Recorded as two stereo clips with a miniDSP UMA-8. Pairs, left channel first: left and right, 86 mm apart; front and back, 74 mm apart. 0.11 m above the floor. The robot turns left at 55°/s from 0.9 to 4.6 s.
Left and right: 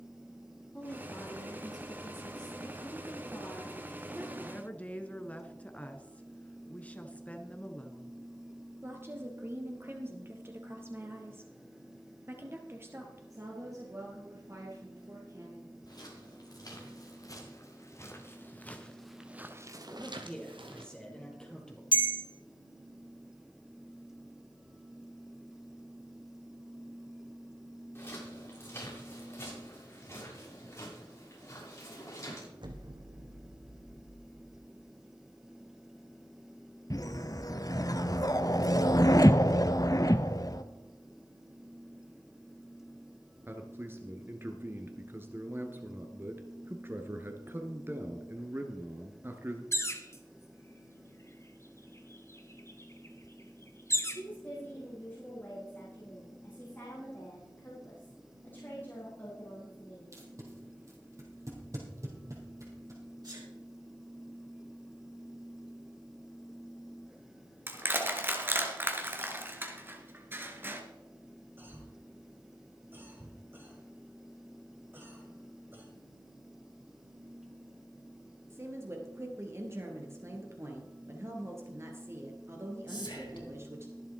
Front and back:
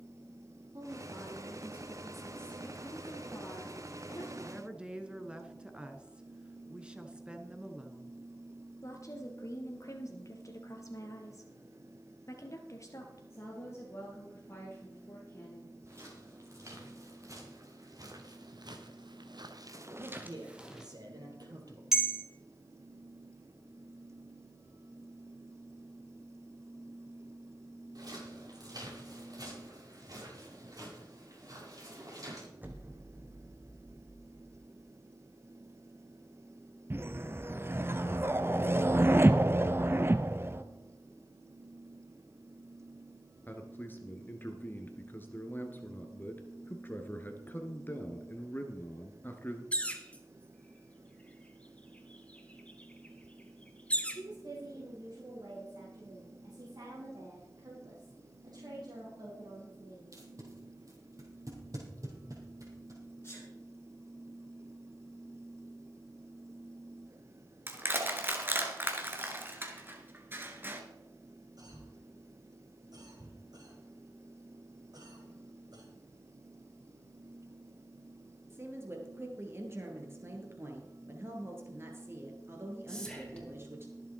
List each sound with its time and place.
0.7 s a woman speaking: 155° left, 2.5 m; by 4.3 s 30° right, 2.5 m
4.4 s a woman speaking: 140° left, 1.1 m; by 8.2 s 130° left, 1.1 m
8.8 s a woman speaking: 35° right, 2 m
13.3 s a woman speaking: 50° right, 2.5 m
15.9 s footsteps: 130° left, 5.5 m; by 20.9 s 95° right, 2.5 m
19.9 s a man speaking: 170° left, 3 m
21.9 s a bell: 100° left, 1.2 m
27.9 s footsteps: 150° left, 7.5 m; by 32.5 s 140° left, 9 m
32.6 s an explosion: 115° right, 1.4 m
36.9 s a whoosh: 130° left, 0.6 m
43.5 s a man speaking: 45° right, 1.6 m
49.7 s a bird: 60° left, 1.0 m
54.1 s a woman speaking: 155° left, 4.5 m
60.1 s tape being pulled: 140° right, 3.5 m
63.2 s a sneeze: 55° right, 6 m
67.7 s crushing: 135° right, 1.6 m
71.6 s a cough: 155° right, 4.5 m
78.5 s a woman speaking: 135° right, 2.5 m
82.9 s whispering: 80° left, 4 m